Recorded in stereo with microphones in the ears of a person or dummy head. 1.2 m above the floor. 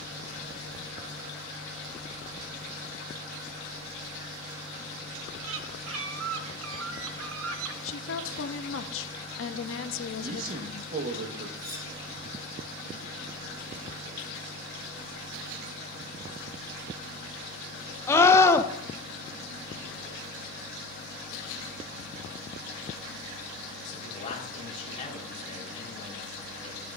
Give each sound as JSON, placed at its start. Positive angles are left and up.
{"t": 5.4, "sound": "a bird", "side_deg": -70, "distance_m": 0.8}
{"t": 7.8, "sound": "a woman speaking", "side_deg": 65, "distance_m": 0.7}
{"t": 10.2, "sound": "a man speaking", "side_deg": -45, "distance_m": 1.0}
{"t": 11.6, "sound": "cutlery clinking", "side_deg": -20, "distance_m": 1.7}
{"t": 18.1, "sound": "a scream", "side_deg": 15, "distance_m": 0.6}
{"t": 23.8, "sound": "a man speaking", "side_deg": 35, "distance_m": 3.5}